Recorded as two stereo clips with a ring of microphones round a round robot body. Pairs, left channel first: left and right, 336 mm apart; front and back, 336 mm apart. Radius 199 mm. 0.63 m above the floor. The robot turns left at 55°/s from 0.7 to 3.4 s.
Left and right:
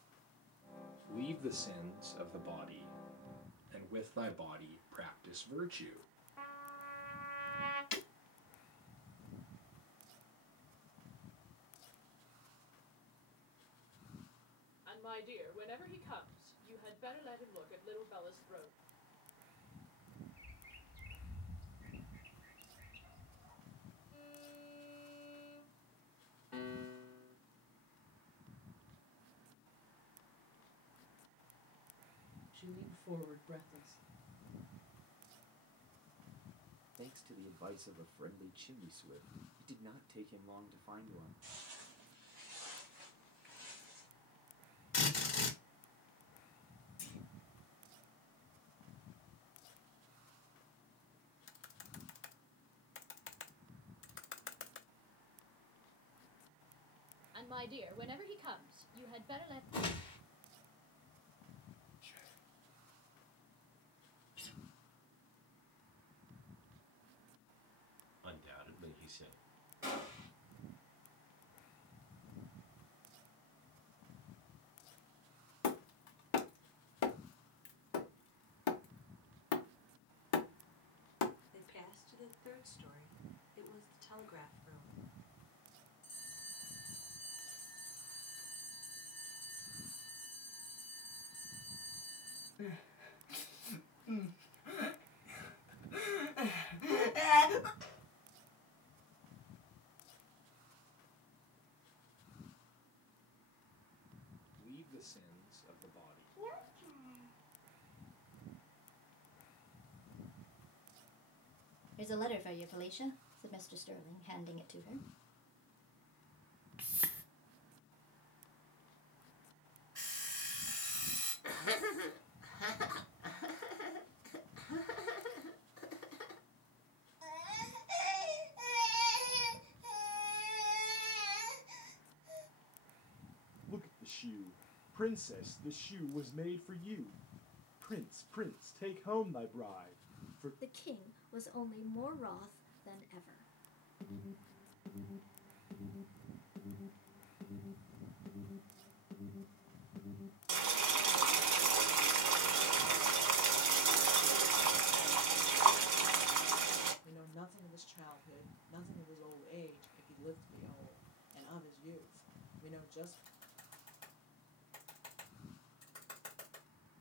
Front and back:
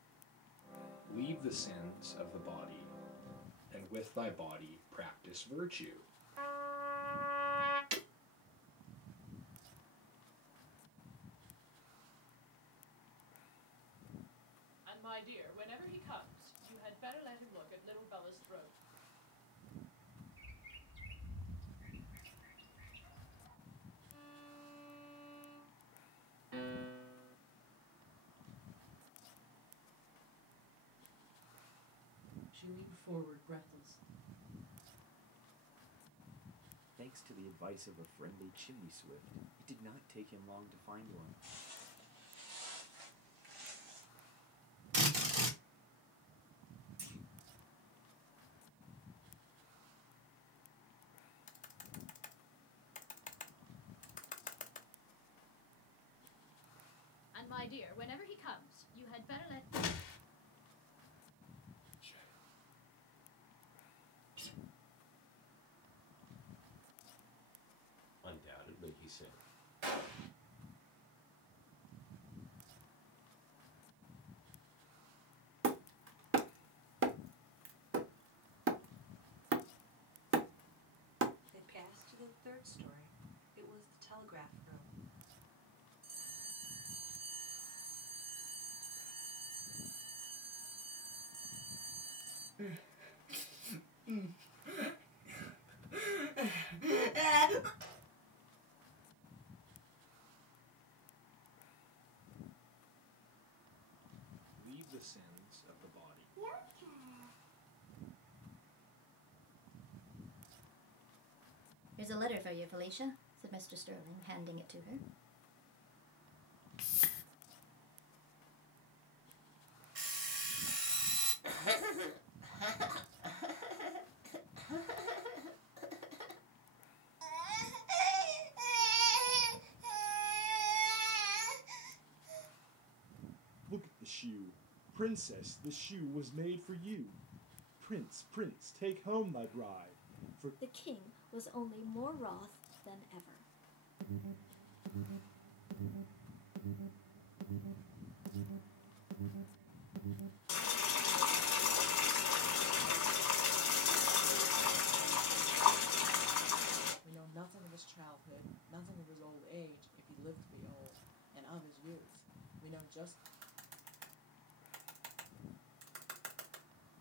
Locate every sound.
1.1 s a man speaking: 10° left, 0.7 m; by 6.1 s 115° right, 0.7 m
6.4 s a trumpet: straight behind, 0.9 m
7.9 s breaking glass: 140° left, 1.5 m
14.8 s a woman speaking: 170° left, 2 m
20.3 s a bird: 165° right, 1.2 m
24.1 s a violin: 85° left, 1.0 m
26.5 s a piano: 175° left, 1.3 m
32.5 s a woman speaking: 175° left, 1.6 m
37.0 s a man speaking: 150° right, 0.6 m
41.4 s footsteps: 90° right, 0.7 m; by 44.1 s straight behind, 1.5 m
44.9 s a drill: 150° left, 1.8 m
47.0 s a clunk: 120° left, 1.1 m
51.5 s typing on a keyboard: 60° left, 0.7 m
57.3 s a woman speaking: 20° right, 0.9 m
59.7 s a whoosh: 15° left, 0.7 m
62.0 s whispering: 70° left, 0.9 m
64.4 s a guitar: 165° left, 1.8 m
68.2 s a man speaking: 75° right, 1.3 m
69.8 s a gunshot: 170° right, 1.7 m
75.6 s hammering: 125° left, 0.6 m
81.5 s a woman speaking: 135° left, 2.0 m
86.0 s a bell: 145° left, 1.9 m
92.6 s crying: 125° left, 1.6 m
97.8 s a gunshot: straight behind, 2 m
104.6 s a man speaking: 165° left, 0.8 m
106.4 s a child speaking: 175° right, 0.6 m
112.0 s a woman speaking: 145° left, 1.0 m
116.8 s a whoosh: 5° right, 0.5 m
120.0 s an alarm clock: 170° right, 1.5 m
121.4 s laughter: 115° left, 1.6 m
127.2 s a baby crying: 165° right, 0.6 m
133.7 s a man speaking: 165° left, 0.5 m
140.6 s a woman speaking: 60° left, 0.7 m
144.0 s an alarm: 175° left, 0.6 m
150.5 s boiling: 55° right, 0.6 m
157.0 s a woman speaking: 125° left, 1.0 m
163.2 s typing on a keyboard: 170° left, 0.9 m